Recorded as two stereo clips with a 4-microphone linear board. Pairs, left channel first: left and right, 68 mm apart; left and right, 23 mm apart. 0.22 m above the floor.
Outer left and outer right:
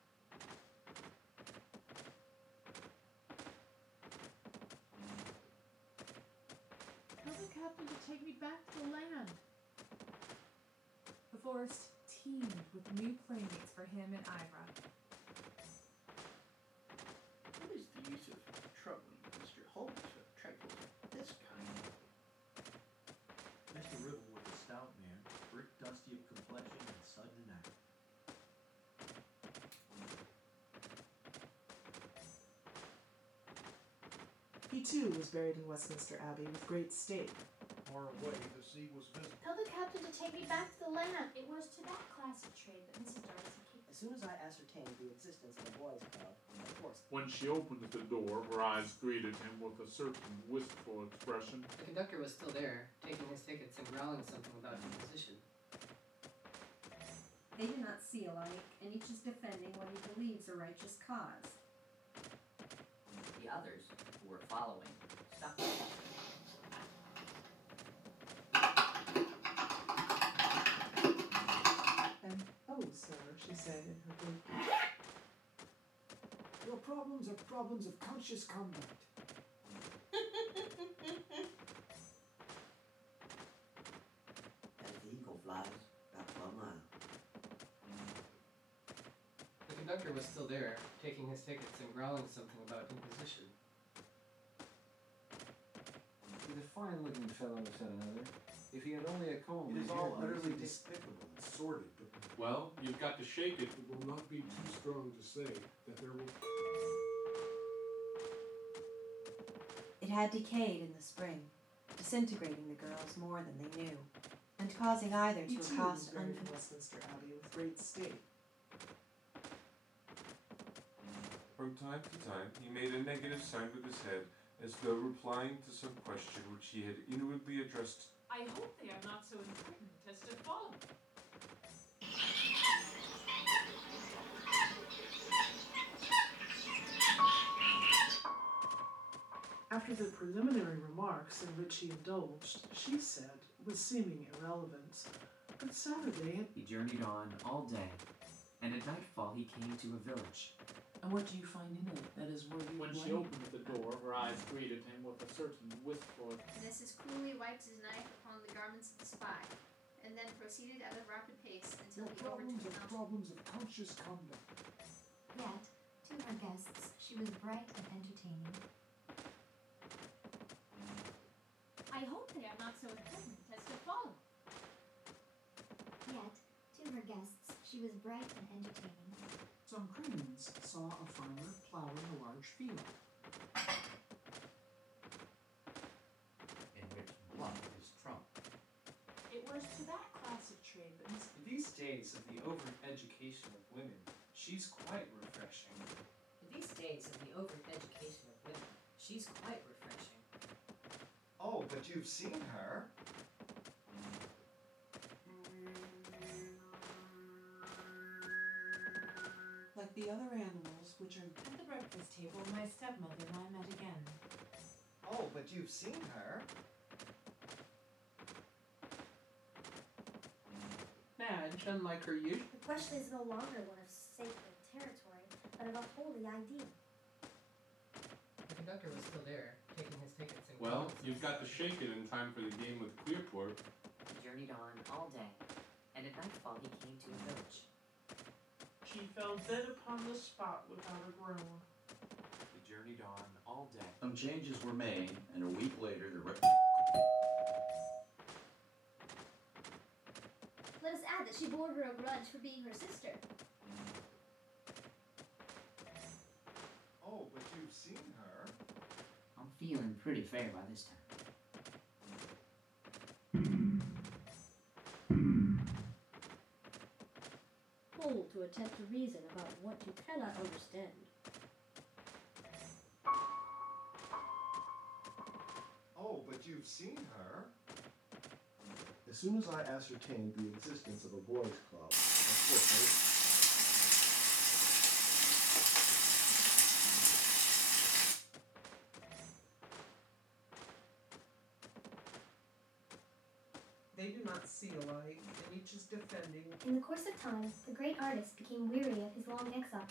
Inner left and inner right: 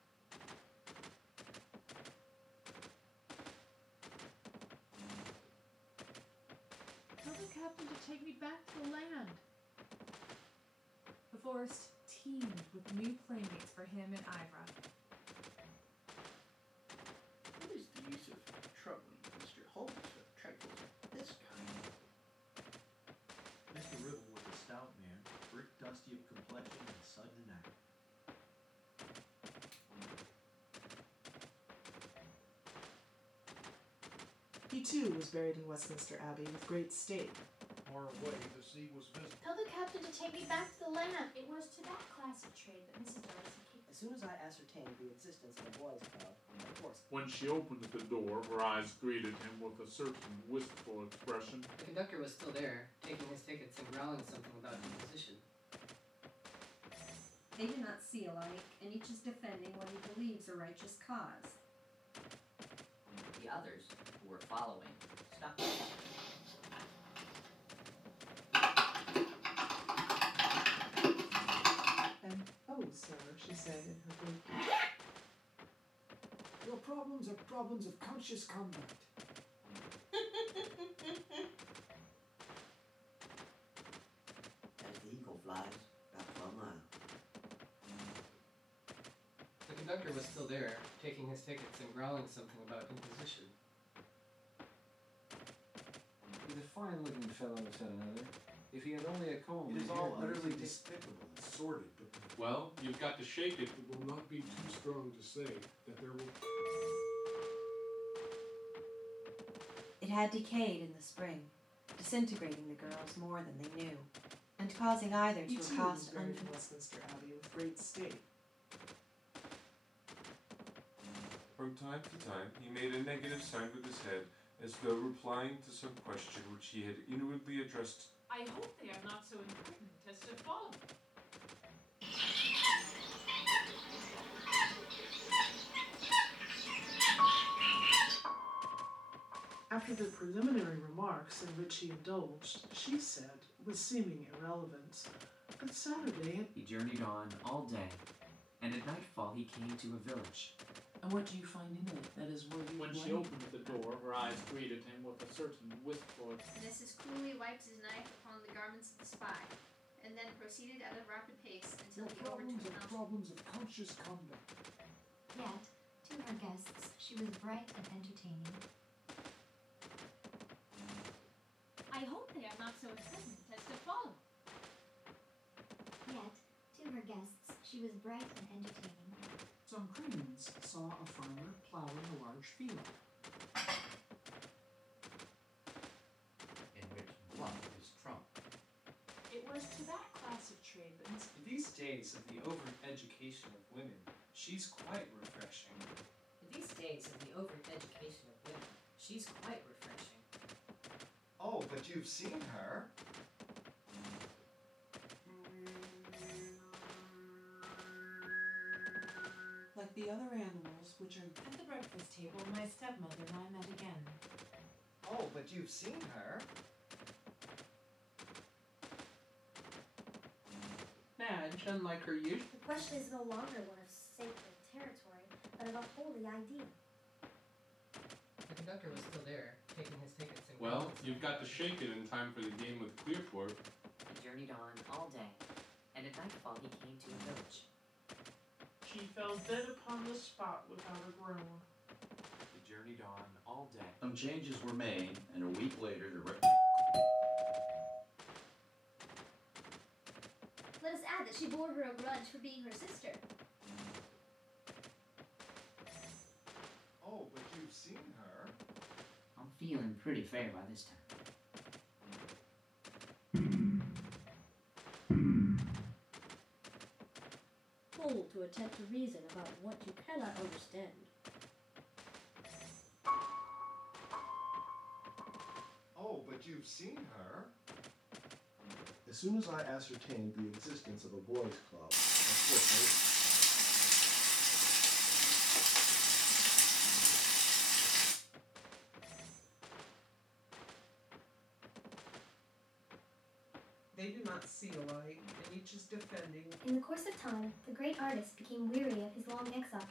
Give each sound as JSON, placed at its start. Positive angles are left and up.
{"t": 7.2, "sound": "a woman speaking", "side_deg": 50, "distance_m": 2.0}
{"t": 11.3, "sound": "a woman speaking", "side_deg": -35, "distance_m": 1.4}
{"t": 17.6, "sound": "a man speaking", "side_deg": 0, "distance_m": 1.3}
{"t": 23.7, "sound": "a man speaking", "side_deg": 40, "distance_m": 2.0}
{"t": 29.7, "sound": "a crack", "side_deg": 45, "distance_m": 1.8}
{"t": 34.7, "sound": "a woman speaking", "side_deg": -25, "distance_m": 1.4}
{"t": 37.9, "sound": "a man speaking", "side_deg": -10, "distance_m": 1.4}
{"t": 39.4, "sound": "a woman speaking", "side_deg": -35, "distance_m": 1.4}
{"t": 41.3, "sound": "a woman speaking", "side_deg": 15, "distance_m": 1.5}
{"t": 43.9, "sound": "a man speaking", "side_deg": 10, "distance_m": 1.0}
{"t": 47.1, "sound": "a man speaking", "side_deg": 25, "distance_m": 1.8}
{"t": 51.8, "sound": "a man speaking", "side_deg": 20, "distance_m": 1.9}
{"t": 57.5, "sound": "a woman speaking", "side_deg": -30, "distance_m": 1.8}
{"t": 63.4, "sound": "a man speaking", "side_deg": 15, "distance_m": 1.4}
{"t": 65.6, "sound": "typing on a keyboard", "side_deg": 40, "distance_m": 1.3}
{"t": 72.2, "sound": "a woman speaking", "side_deg": 25, "distance_m": 1.6}
{"t": 74.5, "sound": "a zipper", "side_deg": 30, "distance_m": 1.5}
{"t": 76.6, "sound": "a man speaking", "side_deg": 0, "distance_m": 1.4}
{"t": 80.1, "sound": "laughter", "side_deg": 0, "distance_m": 1.1}
{"t": 84.8, "sound": "a man speaking", "side_deg": 0, "distance_m": 1.7}
{"t": 89.7, "sound": "a man speaking", "side_deg": 5, "distance_m": 1.1}
{"t": 96.5, "sound": "a man speaking", "side_deg": 20, "distance_m": 1.1}
{"t": 99.7, "sound": "a man speaking", "side_deg": 20, "distance_m": 1.3}
{"t": 102.4, "sound": "a man speaking", "side_deg": 35, "distance_m": 1.4}
{"t": 103.8, "sound": "a man speaking", "side_deg": 50, "distance_m": 1.8}
{"t": 106.4, "sound": "a clink", "side_deg": 35, "distance_m": 0.9}
{"t": 110.0, "sound": "a woman speaking", "side_deg": 25, "distance_m": 1.5}
{"t": 115.5, "sound": "a woman speaking", "side_deg": 25, "distance_m": 1.3}
{"t": 121.6, "sound": "a man speaking", "side_deg": -25, "distance_m": 1.0}
{"t": 128.3, "sound": "a woman speaking", "side_deg": 30, "distance_m": 2.0}
{"t": 132.0, "sound": "a bird", "side_deg": 15, "distance_m": 1.7}
{"t": 137.2, "sound": "a piano", "side_deg": -25, "distance_m": 1.0}
{"t": 139.7, "sound": "a woman speaking", "side_deg": 25, "distance_m": 1.6}
{"t": 146.6, "sound": "a man speaking", "side_deg": 55, "distance_m": 2.5}
{"t": 151.0, "sound": "a woman speaking", "side_deg": -10, "distance_m": 1.0}
{"t": 152.8, "sound": "a man speaking", "side_deg": 45, "distance_m": 1.9}
{"t": 156.5, "sound": "a woman speaking", "side_deg": 45, "distance_m": 1.9}
{"t": 161.9, "sound": "a man speaking", "side_deg": -5, "distance_m": 1.1}
{"t": 165.3, "sound": "a woman speaking", "side_deg": -25, "distance_m": 1.3}
{"t": 171.9, "sound": "a woman speaking", "side_deg": 50, "distance_m": 2.0}
{"t": 176.1, "sound": "a woman speaking", "side_deg": 55, "distance_m": 1.8}
{"t": 179.7, "sound": "a woman speaking", "side_deg": 15, "distance_m": 2.0}
{"t": 183.5, "sound": "dishes clattering", "side_deg": 20, "distance_m": 1.1}
{"t": 186.7, "sound": "a man speaking", "side_deg": 50, "distance_m": 2.5}
{"t": 189.3, "sound": "a woman speaking", "side_deg": -20, "distance_m": 1.6}
{"t": 191.3, "sound": "a man speaking", "side_deg": 20, "distance_m": 1.5}
{"t": 196.4, "sound": "a man speaking", "side_deg": 10, "distance_m": 1.4}
{"t": 201.4, "sound": "a man speaking", "side_deg": 5, "distance_m": 1.5}
{"t": 205.2, "sound": "singing", "side_deg": 35, "distance_m": 1.6}
{"t": 209.8, "sound": "a woman speaking", "side_deg": -5, "distance_m": 1.5}
{"t": 211.4, "sound": "a woman speaking", "side_deg": 15, "distance_m": 1.6}
{"t": 215.1, "sound": "a man speaking", "side_deg": -10, "distance_m": 1.3}
{"t": 221.2, "sound": "a woman speaking", "side_deg": 25, "distance_m": 1.2}
{"t": 222.5, "sound": "a woman speaking", "side_deg": 0, "distance_m": 1.3}
{"t": 228.5, "sound": "a man speaking", "side_deg": 25, "distance_m": 1.4}
{"t": 230.6, "sound": "a man speaking", "side_deg": 30, "distance_m": 1.2}
{"t": 234.1, "sound": "a man speaking", "side_deg": 15, "distance_m": 1.0}
{"t": 238.8, "sound": "a woman speaking", "side_deg": -10, "distance_m": 1.5}
{"t": 242.5, "sound": "a man speaking", "side_deg": 5, "distance_m": 1.0}
{"t": 244.0, "sound": "a man speaking", "side_deg": -20, "distance_m": 0.9}
{"t": 246.4, "sound": "a doorbell", "side_deg": 20, "distance_m": 1.6}
{"t": 250.8, "sound": "a woman speaking", "side_deg": 55, "distance_m": 2.0}
{"t": 257.0, "sound": "a man speaking", "side_deg": 20, "distance_m": 1.4}
{"t": 259.4, "sound": "a man speaking", "side_deg": 0, "distance_m": 1.5}
{"t": 263.3, "sound": "an explosion", "side_deg": -10, "distance_m": 0.6}
{"t": 268.0, "sound": "a woman speaking", "side_deg": -10, "distance_m": 1.1}
{"t": 273.1, "sound": "a piano", "side_deg": 25, "distance_m": 1.7}
{"t": 275.9, "sound": "a man speaking", "side_deg": 50, "distance_m": 2.0}
{"t": 279.1, "sound": "a man speaking", "side_deg": -25, "distance_m": 1.1}
{"t": 281.9, "sound": "frying", "side_deg": 25, "distance_m": 0.9}
{"t": 293.9, "sound": "a woman speaking", "side_deg": 45, "distance_m": 1.5}
{"t": 296.6, "sound": "a woman speaking", "side_deg": -15, "distance_m": 1.0}